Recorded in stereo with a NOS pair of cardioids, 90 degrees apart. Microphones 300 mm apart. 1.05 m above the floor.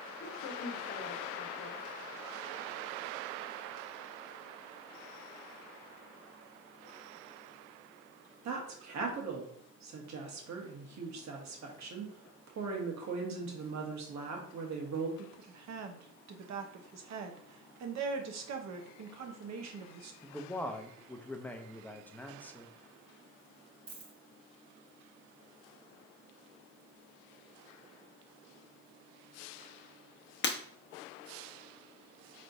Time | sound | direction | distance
0.2 | a woman speaking | 55° left | 1.2 m
8.4 | a woman speaking | 60° right | 1.4 m
15.2 | a woman speaking | 60° right | 0.9 m
20.2 | a man speaking | 5° left | 0.6 m
23.9 | a dropped coin | 50° right | 1.7 m
30.4 | breaking glass | 35° left | 0.8 m